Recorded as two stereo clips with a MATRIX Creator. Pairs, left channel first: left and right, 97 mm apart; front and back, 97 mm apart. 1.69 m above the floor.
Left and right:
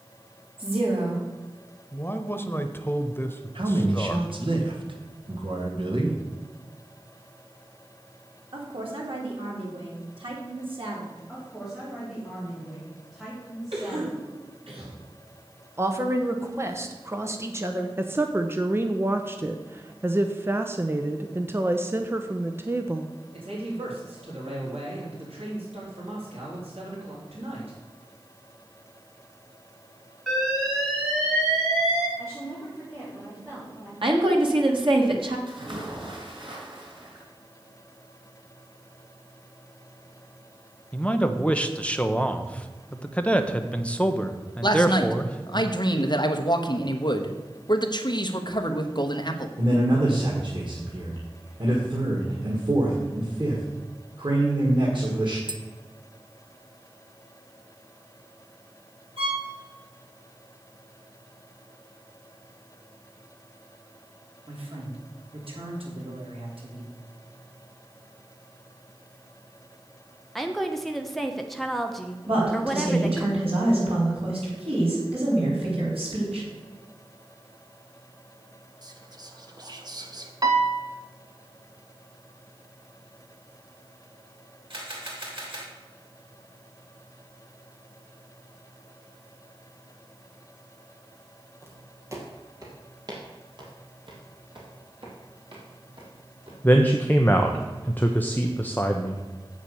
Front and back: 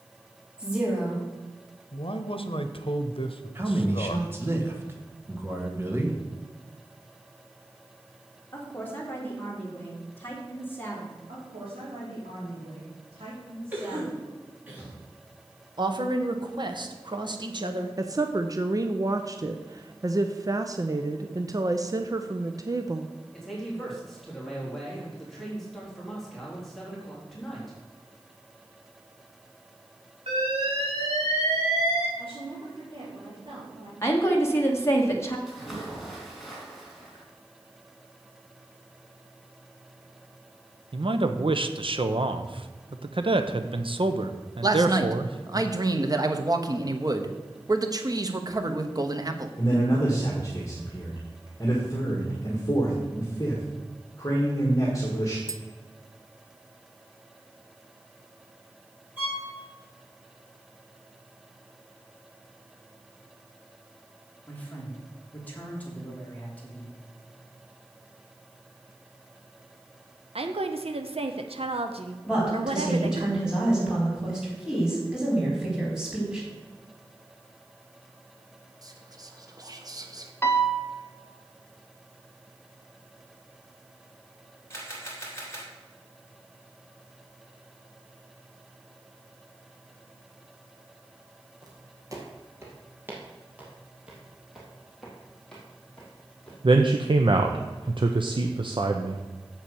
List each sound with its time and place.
0.6 s a woman speaking: 100° right, 3.5 m
1.9 s a man speaking: 25° left, 0.8 m
3.5 s a man speaking: 115° right, 2.0 m
8.5 s a woman speaking: 70° right, 3 m
11.3 s a woman speaking: 175° right, 4.5 m
13.7 s a cough: 105° right, 5 m
15.8 s a woman speaking: 145° right, 1.3 m
18.0 s a woman speaking: 145° right, 0.6 m
23.3 s a man speaking: 85° right, 3.5 m
30.3 s an alarm: straight behind, 5.5 m
32.2 s a woman speaking: 155° right, 5 m
34.0 s a woman speaking: 60° right, 1.3 m
35.5 s a splash: 90° right, 3 m
40.9 s a man speaking: 165° left, 0.9 m
44.6 s a man speaking: 130° left, 1.1 m
49.6 s a man speaking: 55° right, 1.9 m
55.5 s tapping: 125° right, 0.6 m
59.2 s a violin: 105° right, 4.5 m
64.5 s a man speaking: 75° right, 3 m
70.3 s a woman speaking: straight behind, 0.9 m
72.3 s a woman speaking: 95° right, 5 m
78.8 s whispering: 130° right, 1.5 m
80.4 s a piano: 55° right, 1.0 m
84.7 s a camera shutter: 60° right, 3 m
91.6 s footsteps: 145° right, 2.5 m; by 96.5 s 75° right, 4.5 m
96.6 s a man speaking: 160° left, 0.7 m